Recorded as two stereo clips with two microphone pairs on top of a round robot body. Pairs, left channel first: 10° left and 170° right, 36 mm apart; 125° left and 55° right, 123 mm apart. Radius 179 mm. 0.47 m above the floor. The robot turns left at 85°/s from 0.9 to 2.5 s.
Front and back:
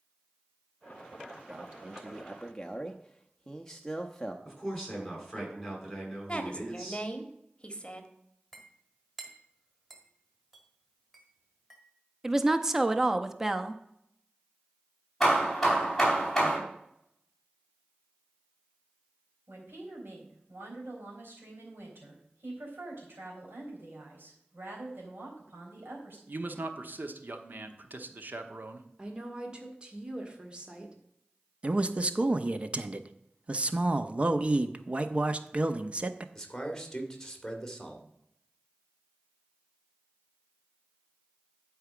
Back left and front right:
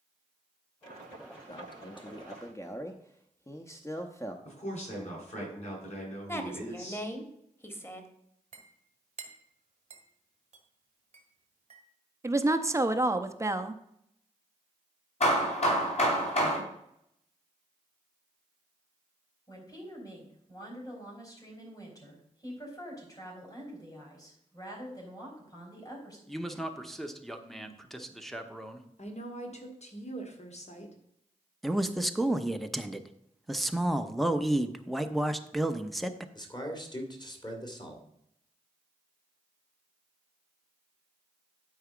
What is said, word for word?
Walked into the upper gallery. He still filmed. Of course I'm not frightened now that I know That who it isn't is. your name, he said. It was not so at all with Belle. When Peter Mink wandered along a stream in winter, he preferred to travel under the ice rather than walk upon the upper stream. You must not persist, young man, protested the chaperone. I know I took to you at first sight. There was the school he had attended, a small, low-eaved, whitewashed building set back. The squire stooped to spread the psalm.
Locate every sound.
1.5 s a man speaking: 155° left, 1.0 m; by 4.3 s 70° left, 1.0 m
4.5 s a man speaking: 95° left, 6 m
6.3 s a woman speaking: 55° left, 1.7 m
8.5 s a clink: 90° right, 1.8 m
12.2 s a woman speaking: 95° right, 1.0 m
15.2 s hammering: 95° left, 3.5 m
19.5 s a woman speaking: 175° right, 4 m
26.3 s a man speaking: 150° right, 1.2 m
29.0 s a woman speaking: 125° left, 1.9 m
31.6 s a man speaking: 150° right, 0.9 m
36.4 s a man speaking: 75° left, 2.5 m